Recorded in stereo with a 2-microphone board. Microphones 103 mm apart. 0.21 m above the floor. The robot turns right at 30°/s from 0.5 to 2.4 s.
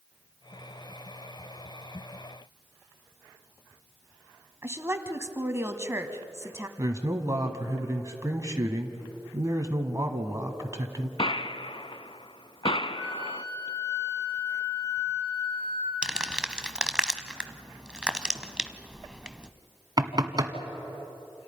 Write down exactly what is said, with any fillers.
I should like to explore the old church, said Tal. There is no law prohibiting spring shooting, and there is no model law protecting...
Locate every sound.
4.6 s a woman speaking: 25° right (ahead or behind), 1.6 m
6.8 s a man speaking: 30° right (ahead or behind), 1.8 m
11.2 s a gunshot: 60° left (ahead or behind), 0.6 m
12.9 s a flute: 30° left (ahead or behind), 4.5 m
16.0 s crumpling: 10° right (ahead or behind), 1.0 m
20.0 s knocking: 40° right (ahead or behind), 1.6 m